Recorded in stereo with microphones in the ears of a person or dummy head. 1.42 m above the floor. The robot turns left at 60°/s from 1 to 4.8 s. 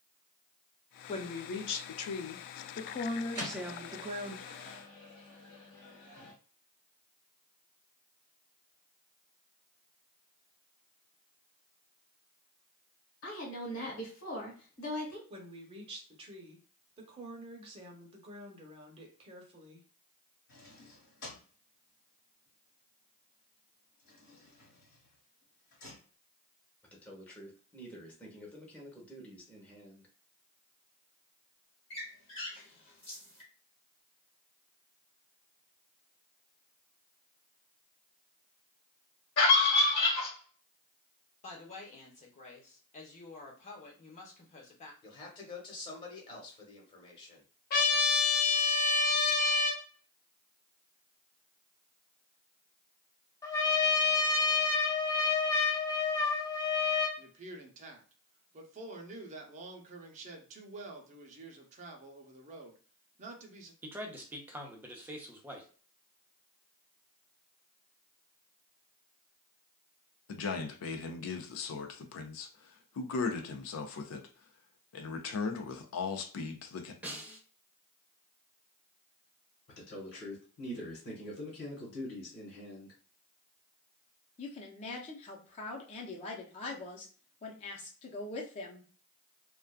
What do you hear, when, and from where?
1.1 s a woman speaking: 150° left, 0.5 m; by 4.3 s 50° right, 0.5 m
3.4 s a microwave: 20° right (ahead or behind), 1.3 m; by 6.3 s 60° left (ahead or behind), 1.3 m
13.2 s a woman speaking: 65° left (ahead or behind), 1.4 m
15.3 s a woman speaking: 30° right (ahead or behind), 0.8 m
20.5 s a drawer: 50° left (ahead or behind), 1.6 m
26.8 s a man speaking: 10° left (ahead or behind), 0.9 m
31.9 s a squeak: 30° left (ahead or behind), 1.2 m
39.4 s a scream: 65° left (ahead or behind), 1.0 m
41.4 s a woman speaking: 35° left (ahead or behind), 0.8 m
45.0 s a man speaking: 25° left (ahead or behind), 1.1 m
47.7 s a trumpet: 50° left (ahead or behind), 1.0 m
53.4 s a trumpet: 15° left (ahead or behind), 0.5 m
57.2 s a man speaking: 35° right (ahead or behind), 0.7 m
63.8 s a man speaking: 15° right (ahead or behind), 0.7 m
70.3 s a man speaking: 70° left (ahead or behind), 0.6 m
77.0 s a snare drum: 10° right (ahead or behind), 0.8 m
79.7 s a man speaking: 70° left (ahead or behind), 1.4 m
84.4 s a woman speaking: 35° left (ahead or behind), 0.8 m